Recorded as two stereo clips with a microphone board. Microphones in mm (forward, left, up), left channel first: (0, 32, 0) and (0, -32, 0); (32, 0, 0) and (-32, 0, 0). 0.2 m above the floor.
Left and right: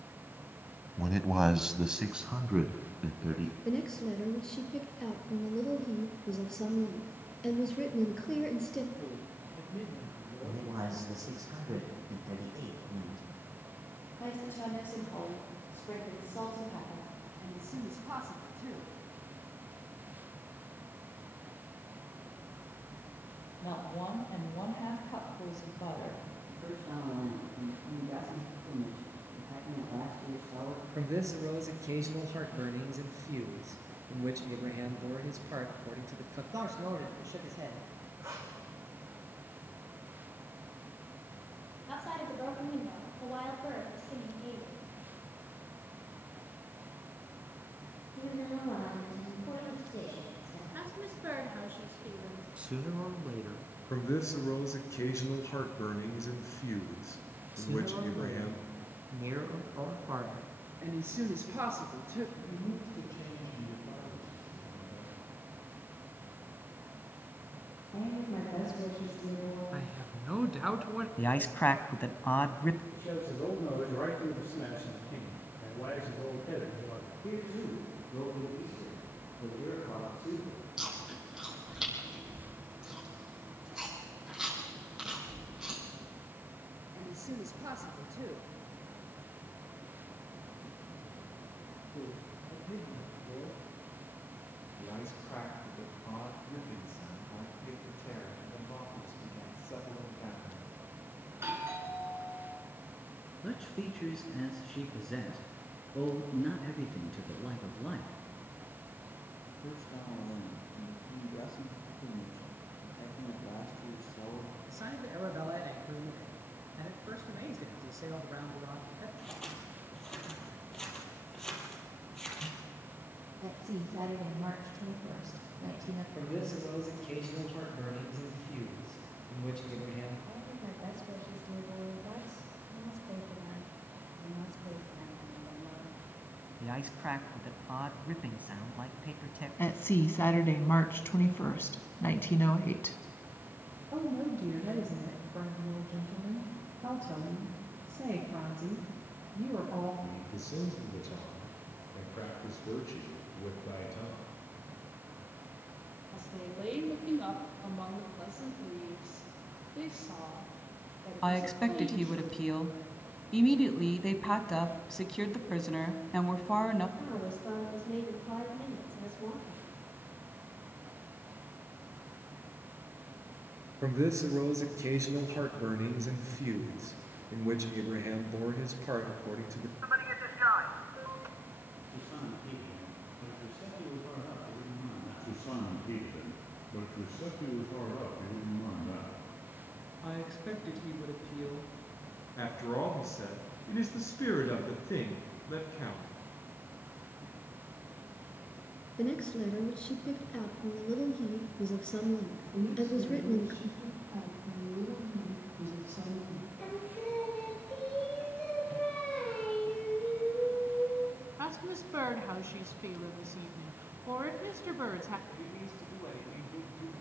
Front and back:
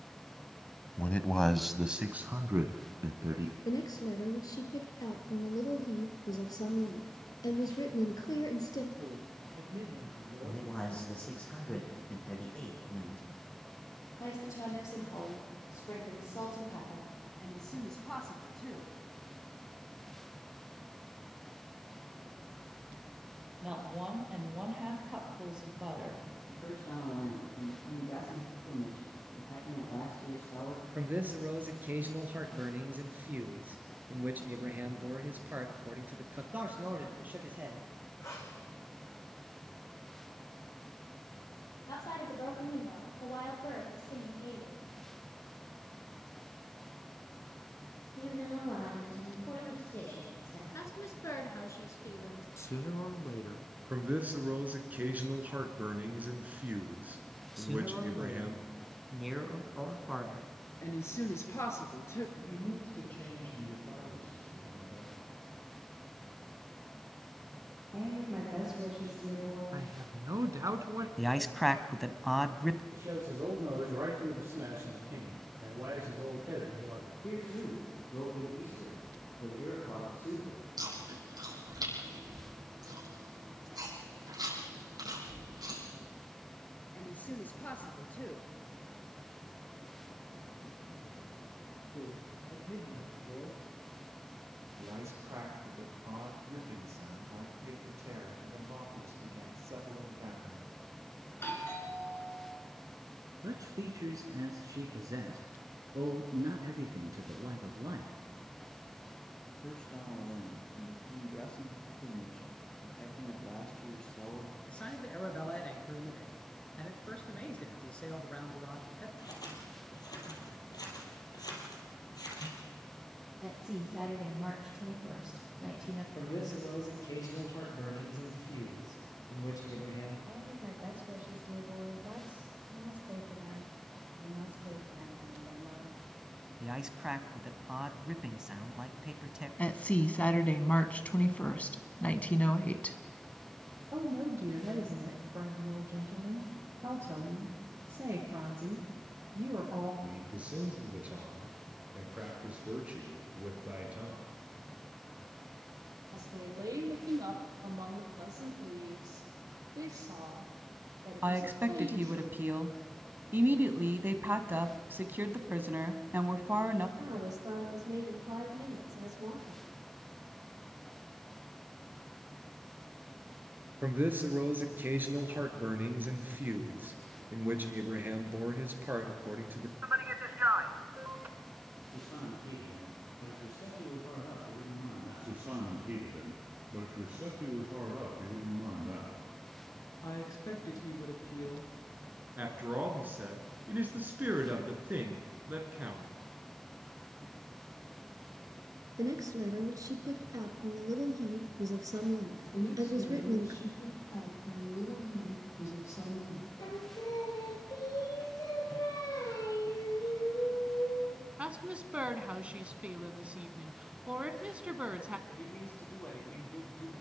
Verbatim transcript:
When it was the Six Hundred and Thirty, The next letter which she picked out from the little heap was of some length, and was written in clear and stiff hand. When it was the Six Hundred and Thirty-eighth night, Place the turnips in cold, sprinkle with salt and pepper, and as soon as possible too. Melt one and one half cupfuls of butter. First on and dressing for me. From this arose occasional heartburnings and feuds, in which Abraham bore his part according to the custom. Dog snorted and shook his head. Outside of the broken window, a wild bird was singing gaily. Even in a wild and important station, that's Miss Birdhouse's feelings. Sooner or later, from this arose occasional heartburnings and feuds, in Sooner which Abraham, near or farther, and as soon as possible took you moved the change in your father. I did my best to conceal. I have no doubt what. The ice cracked with an odd rip. He shoves his old nose right through the smash of the king, and wags his old head in water. Here too, rolling eastward, with Iroquois soup. And as soon as possible too. The ice cracked with an odd ripping sound like paper tearing, and the moppers began settling down. Such features as she possessed owed not everything to the light of life. First hour alone, and dressing for me, packing up last year's sour. The sight of the Arabella at anchor in the bay had at first amazed him as he sailed around the rocky headland. That seemed Saturday, March twenty-first, nineteen oh four. From this arose occasional heartburnings and feuds, in which Abraham. I think my best wishes, dear boy, but I must pray for them. I must pray for them, my grandmother. The ice cracked with an odd ripping sound like paper tear. At sea, Saturday, March twenty-first, nineteen oh eight. Oh no, dear, that isn't it, burned the old gentleman. I'll tell you. Say, Phronsie, you are all the sins of the tongue, and practice virtue with thy tongue. As they lay looking up among the pleasant leaves, they saw that I expected he would appeal. Immediately they packed up, secured the prisoner, and were far enough. I always thought it was maybe five minutes as one. From this arose occasional heartburnings and feuds, in which Abraham bore his part according to the. Somebody get this guy! Susan Peterson, but if your seppi was hard up, you wouldn't mind that. Susan Peterson, but if your seppi was hard up, you wouldn't mind that. I expected he would appeal. After all, he said, it is the spirit of the thing that counts. The next letter which she picked out from the little heap was of some length, and was written in she picked out from the little heap was of some length. Ask Miss Bird how she's feeling this evening, or if Mister Bird's happy. If he means to do anything, he'll do it.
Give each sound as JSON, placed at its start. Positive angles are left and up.
{"t": 1.0, "sound": "a man speaking", "azimuth_deg": 0, "distance_m": 1.1}
{"t": 3.6, "sound": "a woman speaking", "azimuth_deg": 10, "distance_m": 3.5}
{"t": 9.0, "sound": "a man speaking", "azimuth_deg": 150, "distance_m": 5.0}
{"t": 10.4, "sound": "a man speaking", "azimuth_deg": -70, "distance_m": 7.0}
{"t": 14.2, "sound": "a woman speaking", "azimuth_deg": 35, "distance_m": 8.5}
{"t": 17.4, "sound": "a woman speaking", "azimuth_deg": -80, "distance_m": 1.9}
{"t": 23.6, "sound": "a woman speaking", "azimuth_deg": 100, "distance_m": 4.5}
{"t": 26.5, "sound": "a man speaking", "azimuth_deg": -45, "distance_m": 7.0}
{"t": 30.9, "sound": "a man speaking", "azimuth_deg": -120, "distance_m": 2.5}
{"t": 36.5, "sound": "a man speaking", "azimuth_deg": -120, "distance_m": 5.0}
{"t": 38.2, "sound": "breathing", "azimuth_deg": -45, "distance_m": 4.0}
{"t": 41.9, "sound": "a woman speaking", "azimuth_deg": 5, "distance_m": 7.5}
{"t": 48.2, "sound": "a woman speaking", "azimuth_deg": 55, "distance_m": 5.5}
{"t": 50.7, "sound": "a woman speaking", "azimuth_deg": -35, "distance_m": 2.5}
{"t": 52.6, "sound": "a man speaking", "azimuth_deg": -25, "distance_m": 1.7}
{"t": 53.9, "sound": "a man speaking", "azimuth_deg": 120, "distance_m": 2.5}
{"t": 57.6, "sound": "a man speaking", "azimuth_deg": -95, "distance_m": 2.5}
{"t": 60.8, "sound": "a woman speaking", "azimuth_deg": -45, "distance_m": 3.0}
{"t": 62.4, "sound": "a man speaking", "azimuth_deg": 60, "distance_m": 5.5}
{"t": 67.9, "sound": "a woman speaking", "azimuth_deg": 100, "distance_m": 7.0}
{"t": 69.7, "sound": "a man speaking", "azimuth_deg": -175, "distance_m": 2.0}
{"t": 71.2, "sound": "a man speaking", "azimuth_deg": 90, "distance_m": 1.1}
{"t": 72.9, "sound": "a man speaking", "azimuth_deg": 130, "distance_m": 6.0}
{"t": 77.2, "sound": "a man speaking", "azimuth_deg": 45, "distance_m": 7.0}
{"t": 80.8, "sound": "chewing", "azimuth_deg": -175, "distance_m": 6.5}
{"t": 87.0, "sound": "a woman speaking", "azimuth_deg": -65, "distance_m": 3.0}
{"t": 91.9, "sound": "a man speaking", "azimuth_deg": 60, "distance_m": 5.0}
{"t": 94.8, "sound": "a man speaking", "azimuth_deg": 140, "distance_m": 5.5}
{"t": 101.3, "sound": "a doorbell", "azimuth_deg": -45, "distance_m": 3.0}
{"t": 103.4, "sound": "a man speaking", "azimuth_deg": 170, "distance_m": 2.0}
{"t": 109.5, "sound": "a man speaking", "azimuth_deg": 75, "distance_m": 3.0}
{"t": 114.7, "sound": "a man speaking", "azimuth_deg": -70, "distance_m": 3.0}
{"t": 119.2, "sound": "scissors", "azimuth_deg": 10, "distance_m": 4.0}
{"t": 123.4, "sound": "a woman speaking", "azimuth_deg": -85, "distance_m": 5.0}
{"t": 126.2, "sound": "a man speaking", "azimuth_deg": 15, "distance_m": 5.5}
{"t": 130.3, "sound": "a woman speaking", "azimuth_deg": -115, "distance_m": 5.5}
{"t": 136.6, "sound": "a man speaking", "azimuth_deg": -115, "distance_m": 1.1}
{"t": 139.6, "sound": "a woman speaking", "azimuth_deg": 55, "distance_m": 1.3}
{"t": 143.9, "sound": "a woman speaking", "azimuth_deg": -140, "distance_m": 4.5}
{"t": 150.0, "sound": "a man speaking", "azimuth_deg": 110, "distance_m": 4.0}
{"t": 156.1, "sound": "a woman speaking", "azimuth_deg": -165, "distance_m": 6.0}
{"t": 161.2, "sound": "a woman speaking", "azimuth_deg": 165, "distance_m": 1.5}
{"t": 167.0, "sound": "a woman speaking", "azimuth_deg": 160, "distance_m": 6.0}
{"t": 173.8, "sound": "a man speaking", "azimuth_deg": -125, "distance_m": 3.0}
{"t": 179.8, "sound": "a man speaking", "azimuth_deg": -125, "distance_m": 1.8}
{"t": 181.9, "sound": "a man speaking", "azimuth_deg": 20, "distance_m": 6.0}
{"t": 185.2, "sound": "a man speaking", "azimuth_deg": 115, "distance_m": 4.0}
{"t": 190.0, "sound": "a woman speaking", "azimuth_deg": 5, "distance_m": 3.5}
{"t": 192.4, "sound": "a man speaking", "azimuth_deg": 120, "distance_m": 2.5}
{"t": 199.0, "sound": "a woman speaking", "azimuth_deg": 160, "distance_m": 2.5}
{"t": 202.5, "sound": "a woman speaking", "azimuth_deg": -40, "distance_m": 9.0}
{"t": 206.6, "sound": "singing", "azimuth_deg": 15, "distance_m": 2.5}
{"t": 211.4, "sound": "a woman speaking", "azimuth_deg": -115, "distance_m": 1.5}
{"t": 215.3, "sound": "a man speaking", "azimuth_deg": 60, "distance_m": 7.0}